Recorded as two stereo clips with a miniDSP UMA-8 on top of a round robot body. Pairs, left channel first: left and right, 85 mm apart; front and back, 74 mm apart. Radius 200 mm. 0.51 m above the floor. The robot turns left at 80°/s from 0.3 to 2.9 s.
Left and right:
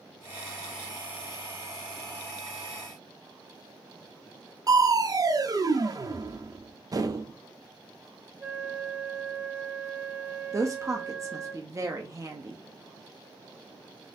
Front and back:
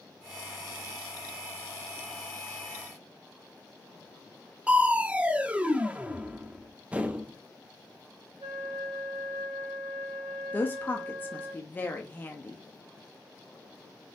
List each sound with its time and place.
4.7 s crushing: 110° right, 0.8 m
8.4 s a flute: 160° right, 3 m
10.5 s a woman speaking: 55° right, 1.0 m